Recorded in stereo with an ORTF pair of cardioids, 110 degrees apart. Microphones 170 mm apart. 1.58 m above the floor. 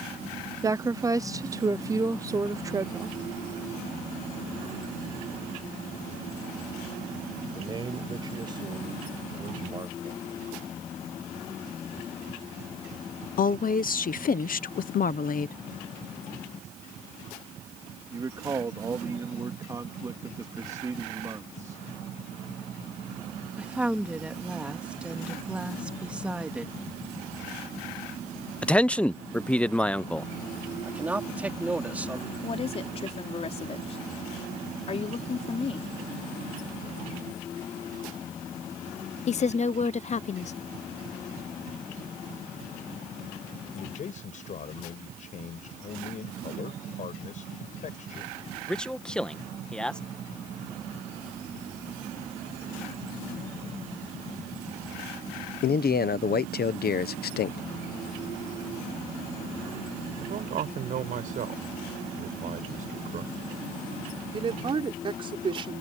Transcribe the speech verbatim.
sacrificed to a futile sort of treadmill. The name that you assumed was Martha. Always she finished with marmalade. He recalled all the inward conflict of the preceding months. I found it at last, and a glass beside it. Attention, repeated my uncle. I cannot take notice of... What is it, Trifon Borisovich? Are you looking for me? He says no word of happiness. The adjacent stratum may be changed only in color, hardness, texture. Ritual killing, he asked. In Indiana, the white-tailed deer is extinct. I don't often know myself, replied Mister Crook. In an art exhibition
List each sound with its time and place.
0.6 s a woman speaking: 20° right
7.5 s a man speaking: 25° right
13.4 s a woman speaking: 60° left
18.1 s a man speaking: 20° right
23.6 s a woman speaking: 5° right
28.6 s a man speaking: 5° left
30.9 s a man speaking: 10° right
32.4 s a woman speaking: 35° left
39.3 s a woman speaking: 45° left
43.7 s a man speaking: 50° left
48.7 s a man speaking: 5° left
55.6 s a man speaking: 70° left
60.2 s a man speaking: 55° right
64.3 s a woman speaking: 30° right